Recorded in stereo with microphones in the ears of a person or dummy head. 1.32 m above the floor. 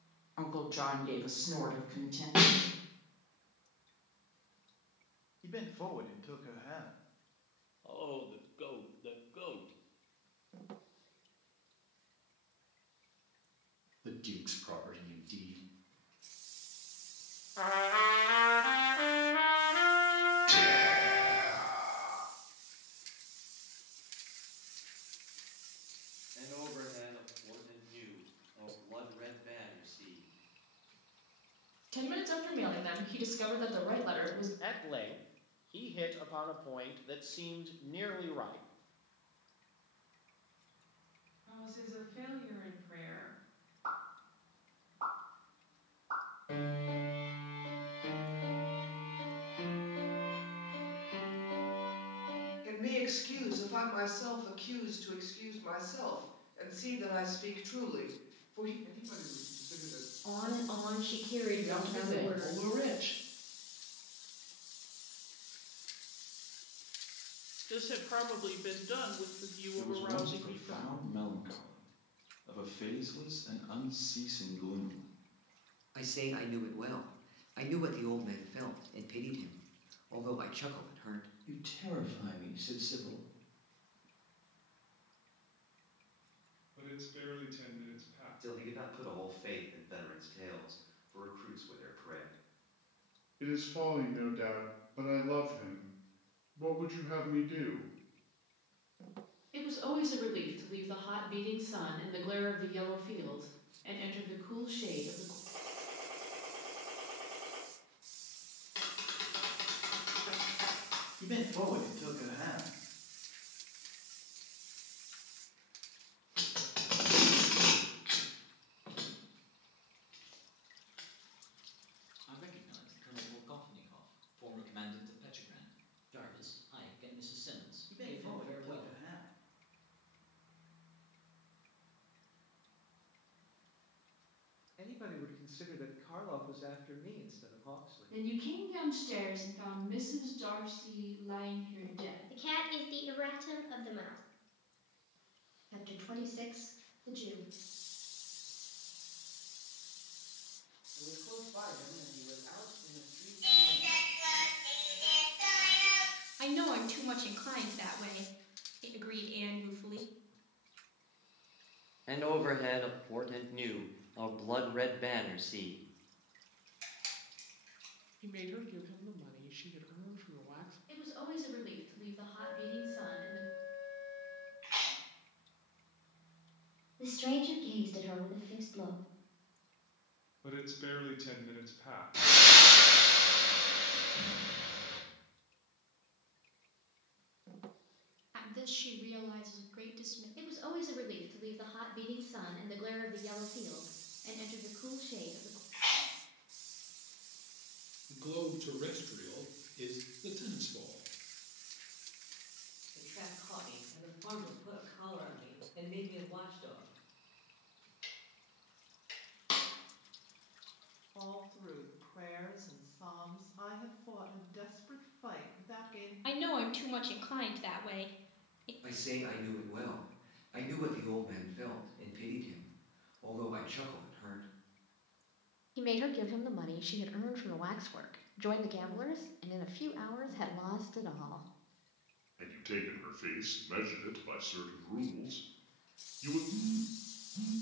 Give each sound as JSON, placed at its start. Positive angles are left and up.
{"t": 0.4, "sound": "a woman speaking", "side_deg": 55, "distance_m": 0.6}
{"t": 2.4, "sound": "a snare drum", "side_deg": 0, "distance_m": 0.8}
{"t": 5.4, "sound": "a man speaking", "side_deg": 20, "distance_m": 0.6}
{"t": 7.8, "sound": "a man speaking", "side_deg": 40, "distance_m": 0.5}
{"t": 14.0, "sound": "a man speaking", "side_deg": -80, "distance_m": 0.7}
{"t": 17.6, "sound": "a trumpet", "side_deg": 15, "distance_m": 0.5}
{"t": 20.5, "sound": "whispering", "side_deg": -45, "distance_m": 2.5}
{"t": 26.4, "sound": "a man speaking", "side_deg": -50, "distance_m": 1.2}
{"t": 31.9, "sound": "a woman speaking", "side_deg": -75, "distance_m": 1.0}
{"t": 34.6, "sound": "a man speaking", "side_deg": 25, "distance_m": 0.5}
{"t": 41.5, "sound": "a woman speaking", "side_deg": -40, "distance_m": 2.0}
{"t": 43.8, "sound": "a pop", "side_deg": -40, "distance_m": 2.0}
{"t": 46.5, "sound": "a piano", "side_deg": 65, "distance_m": 1.3}
{"t": 52.6, "sound": "a woman speaking", "side_deg": 55, "distance_m": 1.5}
{"t": 58.8, "sound": "a man speaking", "side_deg": -30, "distance_m": 1.7}
{"t": 60.2, "sound": "a woman speaking", "side_deg": 15, "distance_m": 1.2}
{"t": 61.6, "sound": "a woman speaking", "side_deg": -55, "distance_m": 1.0}
{"t": 67.7, "sound": "a woman speaking", "side_deg": 45, "distance_m": 0.5}
{"t": 69.8, "sound": "a man speaking", "side_deg": 40, "distance_m": 0.7}
{"t": 76.0, "sound": "a man speaking", "side_deg": -85, "distance_m": 0.6}
{"t": 81.5, "sound": "a man speaking", "side_deg": 15, "distance_m": 2.0}
{"t": 86.8, "sound": "a man speaking", "side_deg": -45, "distance_m": 1.6}
{"t": 88.4, "sound": "a man speaking", "side_deg": -15, "distance_m": 1.4}
{"t": 93.4, "sound": "a man speaking", "side_deg": -25, "distance_m": 0.7}
{"t": 99.5, "sound": "a woman speaking", "side_deg": -30, "distance_m": 2.0}
{"t": 105.5, "sound": "a gunshot", "side_deg": -30, "distance_m": 1.2}
{"t": 108.8, "sound": "tapping", "side_deg": 15, "distance_m": 0.9}
{"t": 111.2, "sound": "a man speaking", "side_deg": -25, "distance_m": 2.0}
{"t": 116.4, "sound": "tape being pulled", "side_deg": 15, "distance_m": 0.7}
{"t": 122.3, "sound": "a man speaking", "side_deg": 25, "distance_m": 1.0}
{"t": 126.1, "sound": "a man speaking", "side_deg": -50, "distance_m": 0.9}
{"t": 127.9, "sound": "a man speaking", "side_deg": -50, "distance_m": 0.6}
{"t": 134.8, "sound": "a man speaking", "side_deg": 10, "distance_m": 0.5}
{"t": 138.1, "sound": "a woman speaking", "side_deg": -55, "distance_m": 1.3}
{"t": 142.3, "sound": "a woman speaking", "side_deg": 25, "distance_m": 0.6}
{"t": 145.7, "sound": "a woman speaking", "side_deg": -80, "distance_m": 1.4}
{"t": 151.0, "sound": "a man speaking", "side_deg": -70, "distance_m": 1.1}
{"t": 153.4, "sound": "singing", "side_deg": -60, "distance_m": 1.8}
{"t": 156.4, "sound": "a woman speaking", "side_deg": -50, "distance_m": 0.7}
{"t": 162.1, "sound": "a man speaking", "side_deg": 5, "distance_m": 0.5}
{"t": 166.8, "sound": "a camera shutter", "side_deg": -80, "distance_m": 1.0}
{"t": 168.2, "sound": "a woman speaking", "side_deg": -50, "distance_m": 0.6}
{"t": 170.9, "sound": "a woman speaking", "side_deg": 0, "distance_m": 1.8}
{"t": 172.4, "sound": "a flute", "side_deg": 70, "distance_m": 0.7}
{"t": 174.6, "sound": "chewing", "side_deg": -20, "distance_m": 0.7}
{"t": 177.0, "sound": "a woman speaking", "side_deg": 20, "distance_m": 1.9}
{"t": 180.4, "sound": "a man speaking", "side_deg": 25, "distance_m": 0.8}
{"t": 182.1, "sound": "breathing", "side_deg": -50, "distance_m": 1.5}
{"t": 188.3, "sound": "a woman speaking", "side_deg": -70, "distance_m": 0.6}
{"t": 190.4, "sound": "a woman speaking", "side_deg": -20, "distance_m": 0.7}
{"t": 195.7, "sound": "chewing", "side_deg": 20, "distance_m": 1.1}
{"t": 198.1, "sound": "a man speaking", "side_deg": -35, "distance_m": 0.7}
{"t": 202.9, "sound": "a man speaking", "side_deg": -25, "distance_m": 1.8}
{"t": 208.0, "sound": "ticking", "side_deg": 55, "distance_m": 1.1}
{"t": 209.5, "sound": "a snare drum", "side_deg": 25, "distance_m": 0.5}
{"t": 211.2, "sound": "a woman speaking", "side_deg": 10, "distance_m": 0.7}
{"t": 216.2, "sound": "a woman speaking", "side_deg": 25, "distance_m": 0.6}
{"t": 218.8, "sound": "a man speaking", "side_deg": -55, "distance_m": 1.8}
{"t": 225.8, "sound": "a woman speaking", "side_deg": 65, "distance_m": 0.5}
{"t": 232.4, "sound": "a man speaking", "side_deg": -80, "distance_m": 0.8}
{"t": 236.5, "sound": "a phone buzzing", "side_deg": -25, "distance_m": 0.7}